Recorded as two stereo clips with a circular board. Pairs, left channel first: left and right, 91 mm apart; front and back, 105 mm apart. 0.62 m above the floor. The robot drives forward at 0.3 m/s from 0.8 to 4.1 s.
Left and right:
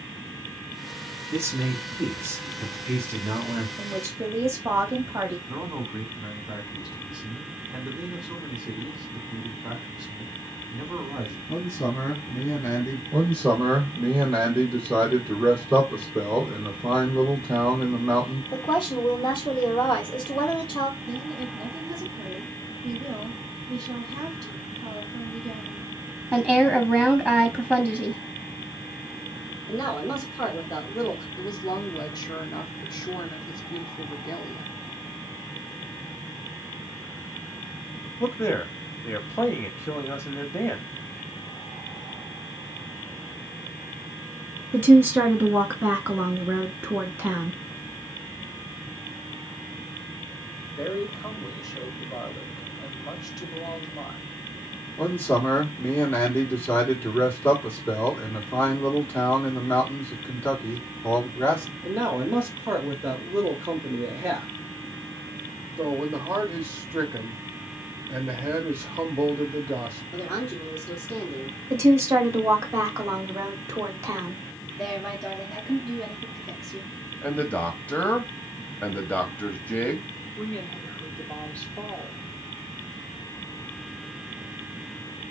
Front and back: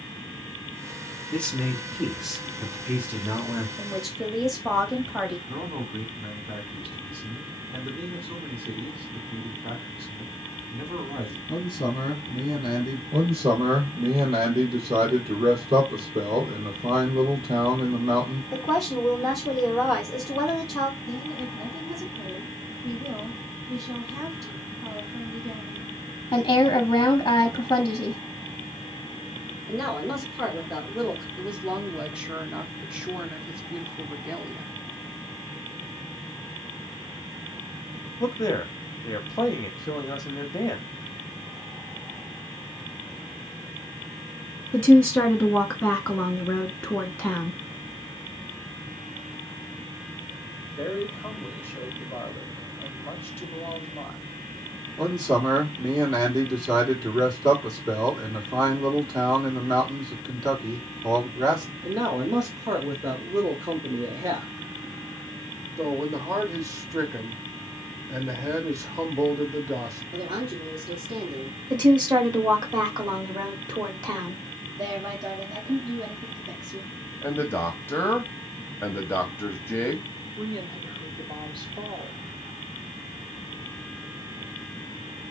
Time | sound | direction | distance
1.3 | a man speaking | 65° right | 1.1 m
3.8 | a woman speaking | 80° right | 0.7 m
5.5 | a man speaking | 170° right | 2.5 m
11.5 | a man speaking | 35° left | 1.4 m
13.1 | a man speaking | 175° right | 1.8 m
18.5 | a woman speaking | 90° left | 1.2 m
21.0 | a woman speaking | 130° right | 1.8 m
26.3 | a woman speaking | 20° left | 0.7 m
29.7 | a man speaking | 95° left | 1.6 m
31.4 | a woman speaking | 100° left | 0.9 m
38.2 | a man speaking | 35° left | 0.8 m
44.7 | a woman speaking | 60° right | 1.0 m
50.8 | a man speaking | 60° left | 1.1 m
55.0 | a man speaking | 150° left | 1.6 m
61.8 | a man speaking | 145° right | 0.8 m
65.8 | a man speaking | 140° right | 0.8 m
70.1 | a woman speaking | 160° left | 1.3 m
71.7 | a woman speaking | 140° right | 1.2 m
74.8 | a woman speaking | 175° left | 0.9 m
77.2 | a man speaking | 35° left | 0.9 m
80.4 | a woman speaking | 155° left | 1.4 m